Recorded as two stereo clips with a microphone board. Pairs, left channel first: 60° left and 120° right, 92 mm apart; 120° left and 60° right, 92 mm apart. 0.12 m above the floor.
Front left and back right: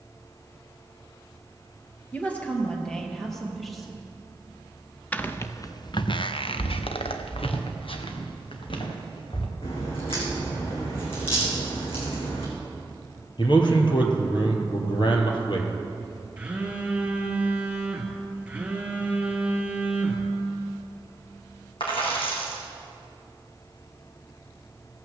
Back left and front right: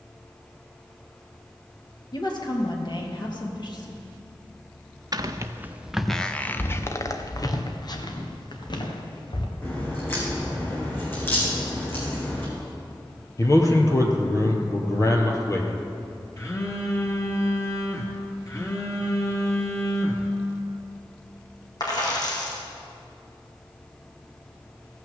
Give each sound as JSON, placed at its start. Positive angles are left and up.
{"t": 2.1, "sound": "a woman speaking", "azimuth_deg": 125, "distance_m": 2.0}
{"t": 5.1, "sound": "footsteps", "azimuth_deg": -15, "distance_m": 1.1}
{"t": 9.6, "sound": "a crack", "azimuth_deg": 55, "distance_m": 4.0}
{"t": 13.4, "sound": "a man speaking", "azimuth_deg": 70, "distance_m": 2.5}
{"t": 16.4, "sound": "a phone buzzing", "azimuth_deg": 170, "distance_m": 1.9}
{"t": 21.8, "sound": "a dropped coin", "azimuth_deg": 75, "distance_m": 3.0}